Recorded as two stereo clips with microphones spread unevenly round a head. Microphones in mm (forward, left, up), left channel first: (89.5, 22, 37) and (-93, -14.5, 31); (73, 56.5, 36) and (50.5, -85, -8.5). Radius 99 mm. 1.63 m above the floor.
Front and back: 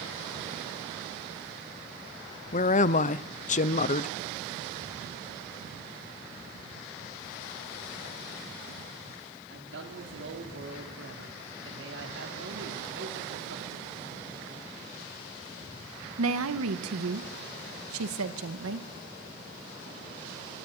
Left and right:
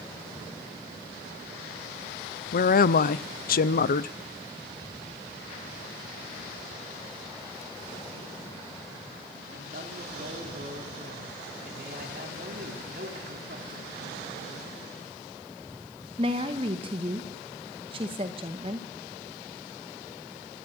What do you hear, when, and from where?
2.5 s a woman speaking: 60° left, 0.7 m
9.5 s a man speaking: 145° right, 4 m
16.2 s a woman speaking: 165° right, 1.6 m